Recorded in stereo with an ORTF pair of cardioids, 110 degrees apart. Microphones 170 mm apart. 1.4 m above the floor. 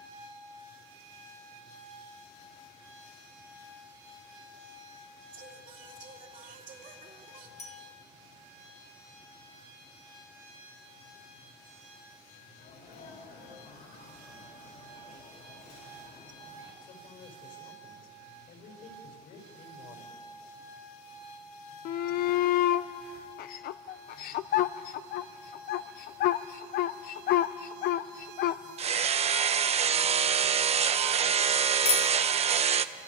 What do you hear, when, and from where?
5.3 s singing: 50° right, 2.5 m
7.6 s a bell: 40° left, 1.6 m
12.6 s a sneeze: 65° left, 6.5 m
16.8 s a man speaking: 65° left, 6 m
21.9 s a shout: 65° left, 0.5 m
28.8 s hammering: 40° right, 0.8 m
31.9 s a bicycle bell: 70° left, 2 m